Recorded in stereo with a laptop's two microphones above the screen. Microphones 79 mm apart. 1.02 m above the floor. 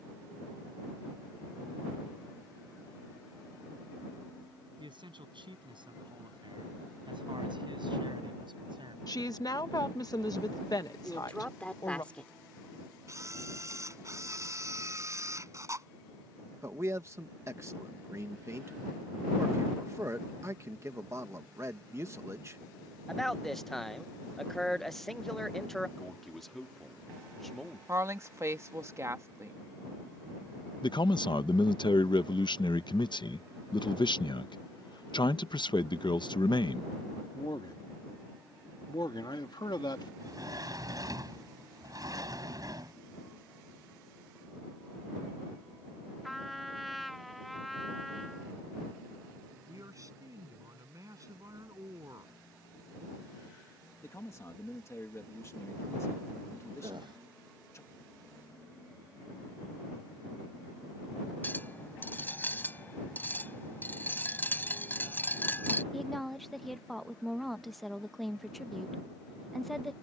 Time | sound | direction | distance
4.8 | a man speaking | 85° right | ?
9.1 | a woman speaking | 55° left (ahead or behind) | ?
11.0 | a woman speaking | 15° left (ahead or behind) | ?
13.1 | a camera shutter | 40° right (ahead or behind) | ?
16.6 | a man speaking | 35° right (ahead or behind) | ?
23.1 | a man speaking | 5° left (ahead or behind) | ?
26.0 | a man speaking | 5° left (ahead or behind) | ?
27.9 | a woman speaking | 35° right (ahead or behind) | ?
30.8 | a man speaking | 75° left (ahead or behind) | ?
37.4 | a man speaking | 65° left (ahead or behind) | ?
40.2 | a sliding door | 50° right (ahead or behind) | ?
46.2 | a trumpet | centre (ahead or behind) | ?
49.7 | a man speaking | 45° right (ahead or behind) | ?
54.0 | a man speaking | 35° left (ahead or behind) | ?
56.8 | a gasp | 70° right (ahead or behind) | ?
61.4 | a clink | 25° left (ahead or behind) | ?
65.9 | a woman speaking | centre (ahead or behind) | ?